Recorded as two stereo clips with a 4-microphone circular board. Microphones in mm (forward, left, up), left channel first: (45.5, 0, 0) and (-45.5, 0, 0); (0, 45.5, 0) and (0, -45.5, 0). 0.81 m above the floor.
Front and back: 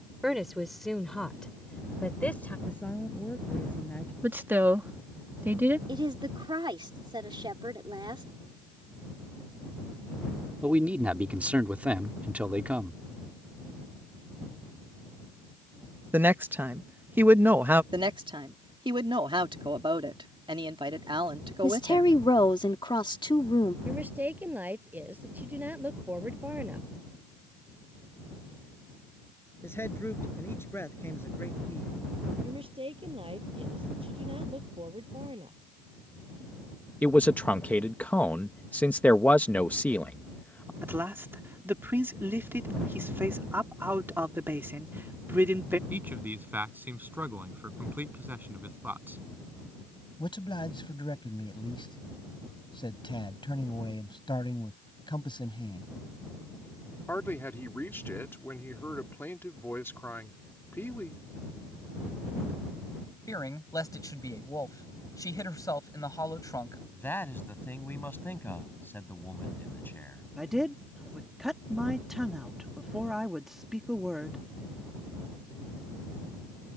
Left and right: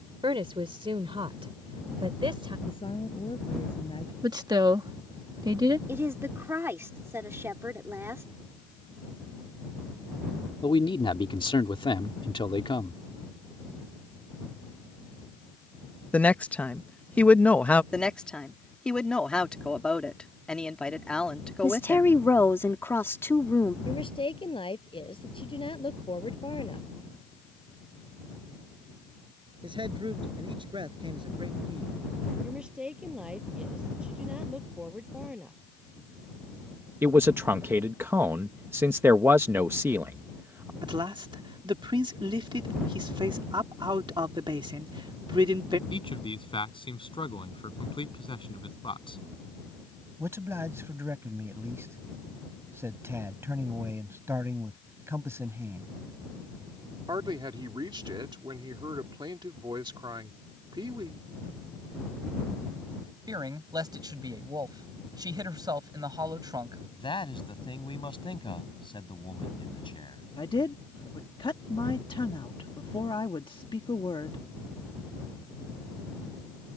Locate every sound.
0.2 s a woman speaking: 95° right; by 2.6 s 70° right
2.7 s a woman speaking: 70° left
4.2 s a woman speaking: 115° right
5.9 s a woman speaking: 150° right
10.6 s a man speaking: 105° left
16.1 s a woman speaking: 140° left
17.9 s a woman speaking: 170° left
21.6 s a woman speaking: 25° left
23.9 s a woman speaking: 110° left
29.6 s a man speaking: 65° right
32.4 s a woman speaking: 170° right
37.0 s a man speaking: 55° right
40.8 s a man speaking: 115° right
45.9 s a man speaking: 110° left
50.2 s a man speaking: 30° right
57.1 s a man speaking: 65° right
63.3 s a man speaking: 50° right
66.9 s a man speaking: 65° left
70.4 s a woman speaking: 95° left